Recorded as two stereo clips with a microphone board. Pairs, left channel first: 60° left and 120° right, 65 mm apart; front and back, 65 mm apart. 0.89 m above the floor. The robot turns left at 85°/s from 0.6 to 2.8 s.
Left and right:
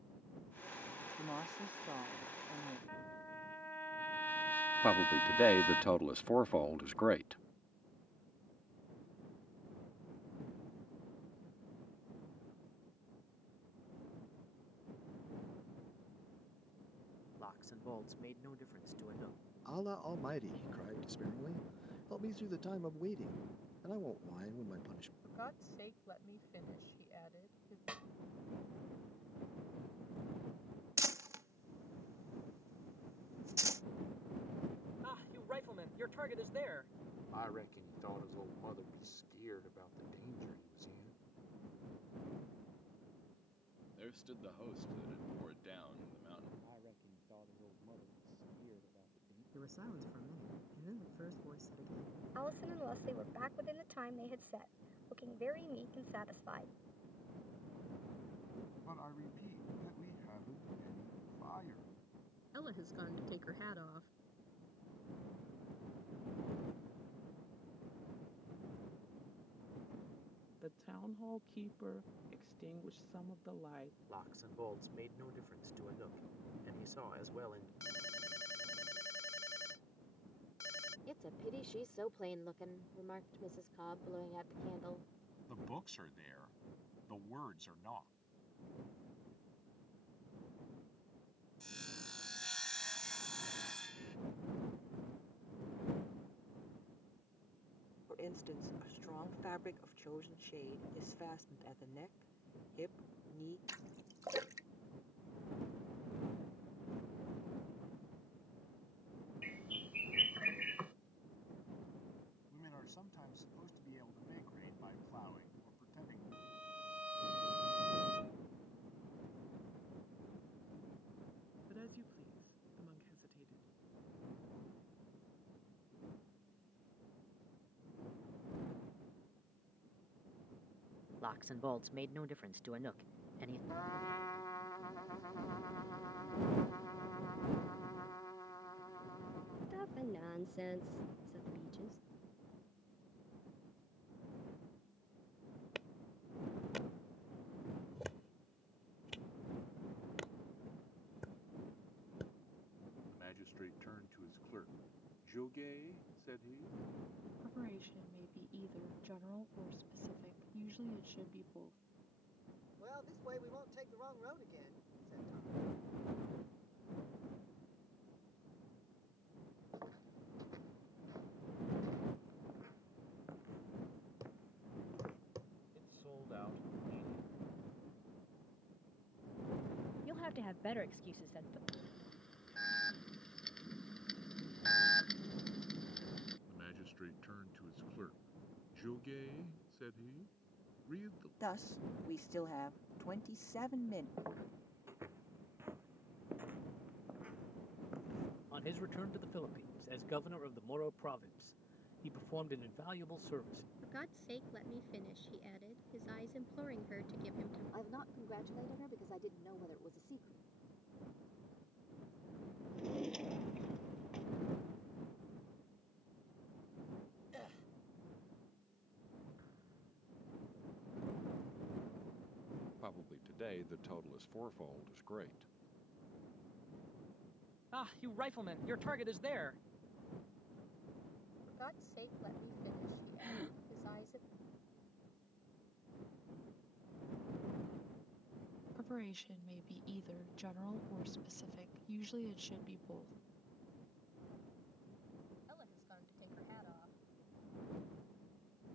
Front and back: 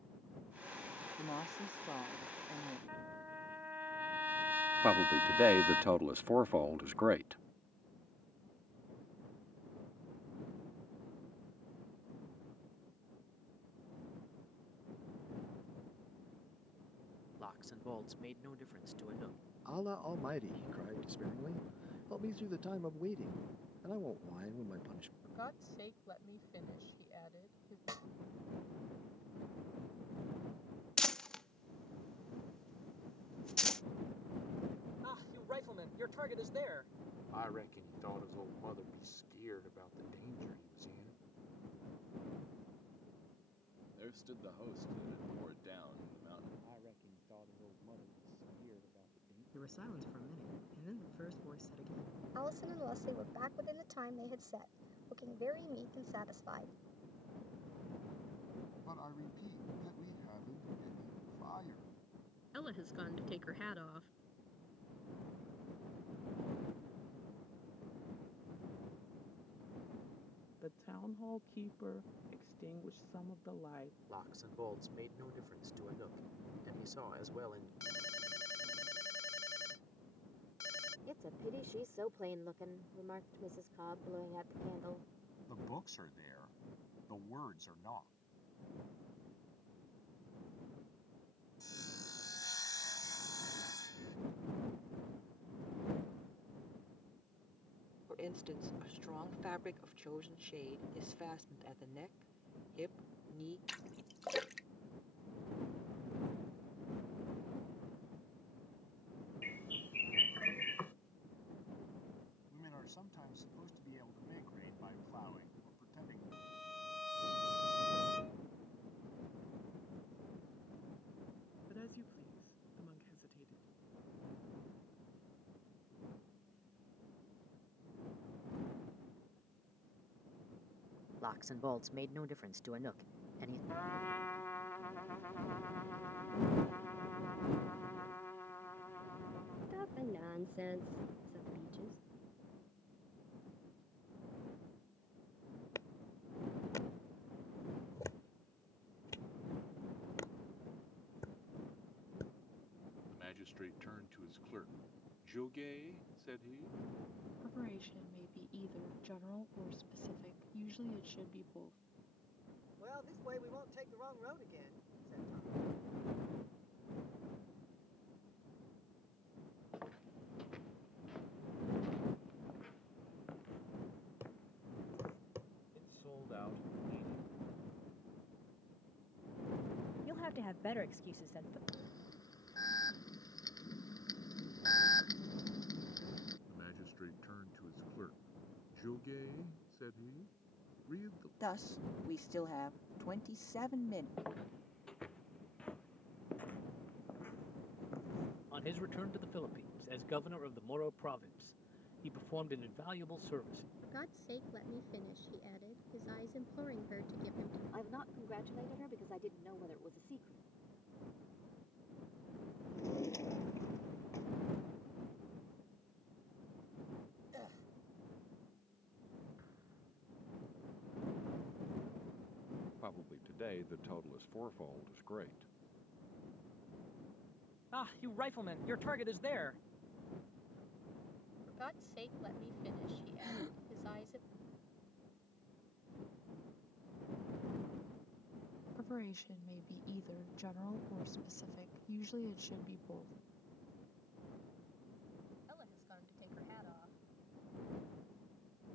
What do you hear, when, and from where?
1.2 s a woman speaking: 10° right; by 2.8 s 145° right
2.9 s a trumpet: 120° left
4.8 s a man speaking: 130° left
17.4 s a man speaking: 90° left
19.6 s a man speaking: 135° left
25.2 s a woman speaking: 20° left
27.9 s a snare drum: 170° left
31.0 s crumpling: 80° right
35.0 s a man speaking: 175° right
37.3 s a man speaking: 35° left
44.0 s a man speaking: 160° left
46.6 s a man speaking: 145° right
49.5 s a man speaking: 80° right
52.4 s a woman speaking: 175° left
58.8 s a man speaking: 5° left
62.5 s a woman speaking: 100° right
70.6 s a woman speaking: 35° right
74.1 s a man speaking: 165° right
77.8 s a ringtone: 30° left
81.1 s a woman speaking: 135° left
85.5 s a man speaking: 20° right
91.6 s sawing: 20° right
98.1 s a woman speaking: 110° left
103.7 s a splash: 95° right
109.4 s a bird: 55° right
112.5 s a man speaking: 30° left
116.3 s a violin: 90° right
121.7 s a woman speaking: 60° right
131.2 s a man speaking: 175° right
133.7 s a trumpet: 50° left
139.7 s a woman speaking: 155° left
145.8 s a clap: 35° right
153.1 s a man speaking: 95° left
157.4 s a woman speaking: 65° right
162.8 s a man speaking: 140° right
169.7 s footsteps: 100° right; by 175.2 s 45° right
174.2 s a thud: 135° right
175.8 s a man speaking: 60° right
180.1 s a woman speaking: 10° left
181.7 s an alarm: 20° right
186.5 s a man speaking: 35° right
191.4 s a woman speaking: 25° left
194.2 s footsteps: 85° right; by 199.1 s 20° right
198.5 s a man speaking: 40° left
203.8 s a woman speaking: 25° right
207.7 s a woman speaking: 60° left
212.7 s a drawer: 40° right
217.3 s a gasp: 160° left
219.4 s an explosion: 140° right
222.8 s a man speaking: 25° right
227.7 s a man speaking: 55° right
231.5 s a woman speaking: 95° left
233.2 s a gasp: straight behind
238.8 s a woman speaking: 30° right
245.5 s a woman speaking: 145° right